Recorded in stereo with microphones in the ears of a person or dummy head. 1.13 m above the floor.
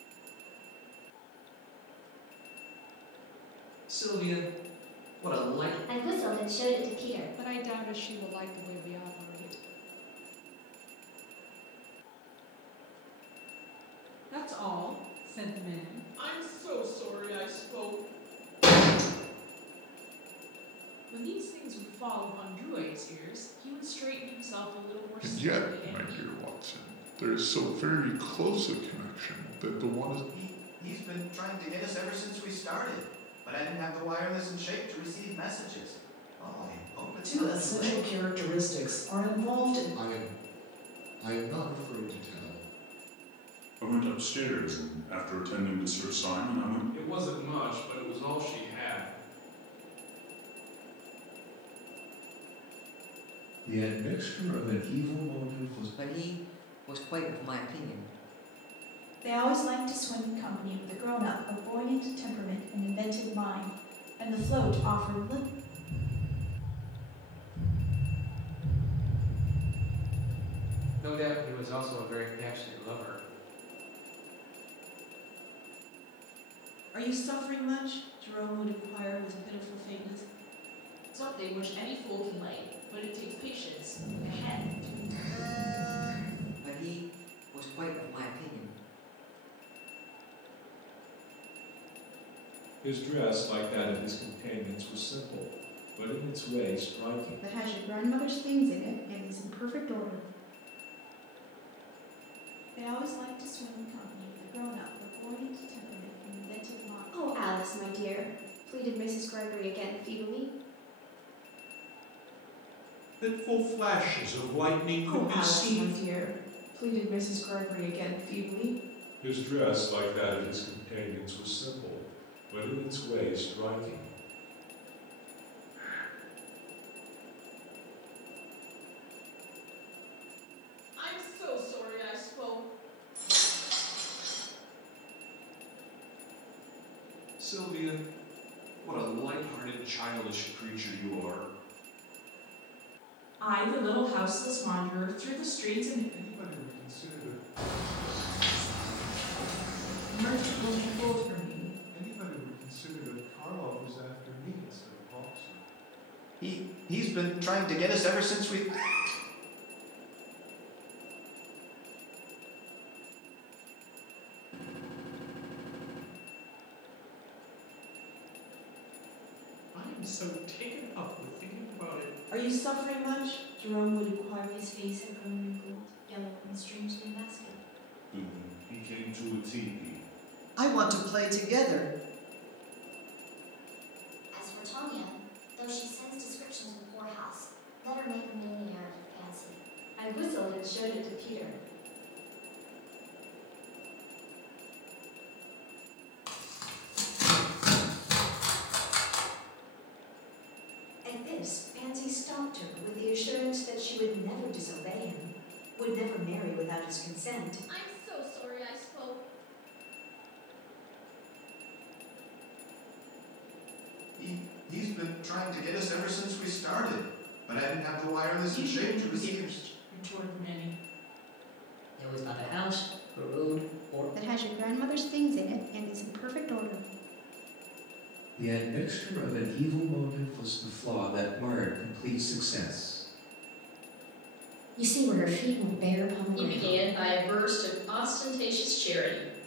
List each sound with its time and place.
3.9 s a man speaking: 60° left (ahead or behind), 1.3 m
5.9 s a woman speaking: 35° left (ahead or behind), 1.3 m
7.4 s a woman speaking: 70° left (ahead or behind), 0.6 m
14.3 s a woman speaking: 10° right (ahead or behind), 0.5 m
16.2 s a woman speaking: 10° right (ahead or behind), 0.9 m
18.6 s a door slam: 40° left (ahead or behind), 1.2 m
21.1 s a woman speaking: 50° right (ahead or behind), 0.7 m
25.2 s a man speaking: 40° right (ahead or behind), 0.5 m
30.3 s a man speaking: 15° left (ahead or behind), 1.3 m
37.2 s a woman speaking: 30° left (ahead or behind), 1.6 m
40.0 s a man speaking: 65° right (ahead or behind), 1.1 m
43.8 s a man speaking: 30° right (ahead or behind), 0.7 m
46.9 s a man speaking: 65° left (ahead or behind), 1.4 m
53.6 s a man speaking: 45° left (ahead or behind), 1.6 m
56.0 s a man speaking: 30° left (ahead or behind), 0.6 m
59.2 s a woman speaking: 45° left (ahead or behind), 1.5 m
64.4 s an explosion: 15° left (ahead or behind), 1.8 m
71.0 s a man speaking: 10° right (ahead or behind), 0.7 m
76.9 s a woman speaking: 55° left (ahead or behind), 0.7 m
81.1 s a woman speaking: 70° left (ahead or behind), 1.8 m
84.0 s a phone buzzing: 30° right (ahead or behind), 0.8 m
86.6 s a man speaking: 35° right (ahead or behind), 0.8 m
92.8 s a man speaking: 50° left (ahead or behind), 1.1 m
97.4 s a woman speaking: 10° right (ahead or behind), 0.5 m
102.8 s a woman speaking: 40° left (ahead or behind), 1.1 m
107.1 s a woman speaking: 10° left (ahead or behind), 1.2 m
113.2 s a man speaking: 55° left (ahead or behind), 1.1 m
115.0 s a woman speaking: 40° left (ahead or behind), 1.2 m
119.2 s a man speaking: 65° left (ahead or behind), 1.7 m
125.8 s breathing: 40° left (ahead or behind), 0.9 m
131.0 s a woman speaking: 55° left (ahead or behind), 1.4 m
133.2 s keys jangling: 40° right (ahead or behind), 0.8 m
137.4 s a man speaking: 5° left (ahead or behind), 1.4 m
143.4 s a woman speaking: 60° left (ahead or behind), 1.3 m
146.1 s a man speaking: 20° left (ahead or behind), 1.0 m
147.6 s a bird: 25° left (ahead or behind), 1.8 m
150.1 s a woman speaking: 65° left (ahead or behind), 1.9 m
151.9 s a man speaking: 5° left (ahead or behind), 1.2 m
156.4 s a man speaking: 10° left (ahead or behind), 0.6 m
158.7 s a cat meowing: 45° right (ahead or behind), 0.5 m
164.5 s a gunshot: 25° right (ahead or behind), 0.6 m
169.7 s a woman speaking: 75° left (ahead or behind), 1.0 m
172.3 s a woman speaking: 15° left (ahead or behind), 1.0 m
174.5 s a woman speaking: 30° left (ahead or behind), 1.4 m
178.1 s a man speaking: 10° right (ahead or behind), 0.7 m
180.6 s a man speaking: 80° right, 0.6 m
184.3 s a woman speaking: 70° left (ahead or behind), 1.5 m
190.0 s a woman speaking: 60° left (ahead or behind), 1.6 m
196.3 s tearing paper: 80° left, 0.6 m
201.0 s a woman speaking: 55° left (ahead or behind), 1.6 m
207.7 s a woman speaking: 5° right (ahead or behind), 0.5 m
214.2 s a man speaking: 65° left (ahead or behind), 1.4 m
218.5 s a woman speaking: 65° left (ahead or behind), 1.8 m
222.0 s a man speaking: 80° left, 0.9 m
224.2 s a woman speaking: 55° right (ahead or behind), 0.5 m
228.4 s a man speaking: 45° left (ahead or behind), 1.5 m
234.8 s a woman speaking: 55° right (ahead or behind), 0.7 m
236.3 s a woman speaking: 55° left (ahead or behind), 1.6 m